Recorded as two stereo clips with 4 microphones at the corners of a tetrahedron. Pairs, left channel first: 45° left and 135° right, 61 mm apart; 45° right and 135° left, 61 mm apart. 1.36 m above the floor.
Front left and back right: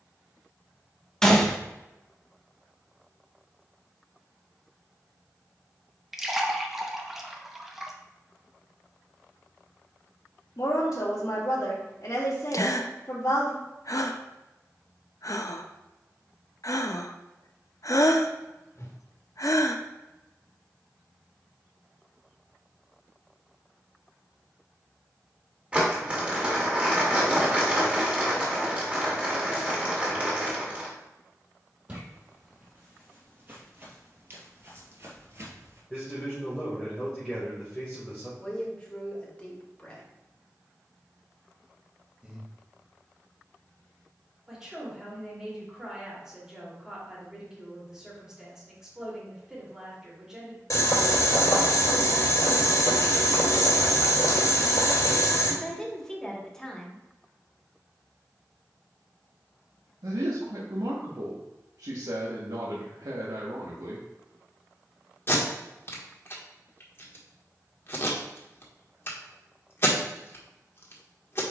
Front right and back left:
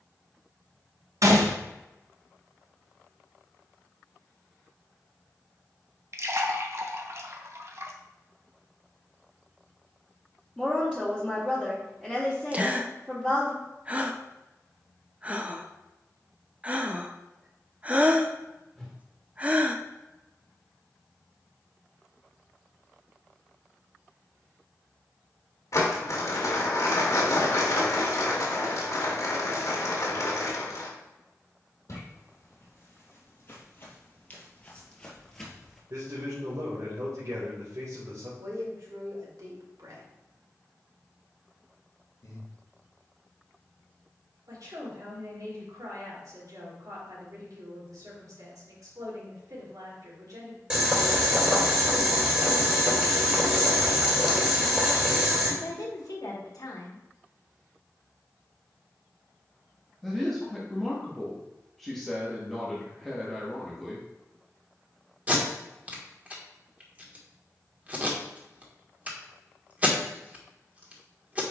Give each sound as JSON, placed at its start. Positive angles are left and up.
{"t": 1.2, "sound": "a gunshot", "azimuth_deg": 125, "distance_m": 0.9}
{"t": 6.1, "sound": "a splash", "azimuth_deg": 140, "distance_m": 0.8}
{"t": 10.6, "sound": "a woman speaking", "azimuth_deg": 50, "distance_m": 1.2}
{"t": 12.5, "sound": "a gasp", "azimuth_deg": 70, "distance_m": 0.5}
{"t": 18.8, "sound": "a whoosh", "azimuth_deg": 45, "distance_m": 1.6}
{"t": 25.7, "sound": "crumpling", "azimuth_deg": -70, "distance_m": 1.9}
{"t": 31.9, "sound": "footsteps", "azimuth_deg": -75, "distance_m": 3.0}
{"t": 35.9, "sound": "a man speaking", "azimuth_deg": 125, "distance_m": 1.9}
{"t": 38.4, "sound": "a woman speaking", "azimuth_deg": 115, "distance_m": 2.0}
{"t": 42.2, "sound": "breathing", "azimuth_deg": -60, "distance_m": 1.2}
{"t": 44.5, "sound": "a woman speaking", "azimuth_deg": 145, "distance_m": 3.0}
{"t": 50.7, "sound": "boiling", "azimuth_deg": 60, "distance_m": 2.0}
{"t": 55.6, "sound": "a woman speaking", "azimuth_deg": -35, "distance_m": 1.3}
{"t": 60.0, "sound": "a man speaking", "azimuth_deg": -130, "distance_m": 1.1}
{"t": 65.3, "sound": "tape being pulled", "azimuth_deg": 80, "distance_m": 1.3}